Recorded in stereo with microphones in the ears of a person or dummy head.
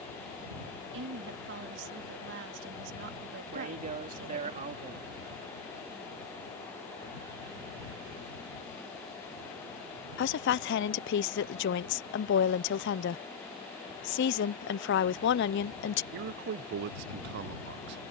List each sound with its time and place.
0.9 s a woman speaking: 55° right (ahead or behind)
3.5 s a man speaking: 35° right (ahead or behind)
10.2 s a woman speaking: 65° left (ahead or behind)
16.1 s a man speaking: 50° right (ahead or behind)